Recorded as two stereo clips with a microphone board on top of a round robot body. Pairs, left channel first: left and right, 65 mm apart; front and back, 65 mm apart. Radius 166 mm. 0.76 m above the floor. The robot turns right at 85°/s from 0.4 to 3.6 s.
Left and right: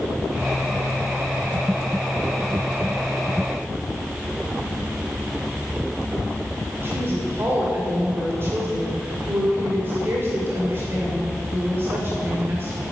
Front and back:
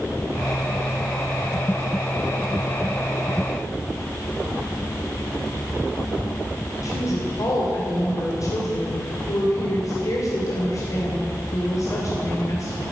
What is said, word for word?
She was appalled at the number of children who were putting scarcely to understand doing such a thing as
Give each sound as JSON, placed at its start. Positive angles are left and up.
{"t": 6.8, "sound": "a woman speaking", "azimuth_deg": -35, "distance_m": 3.0}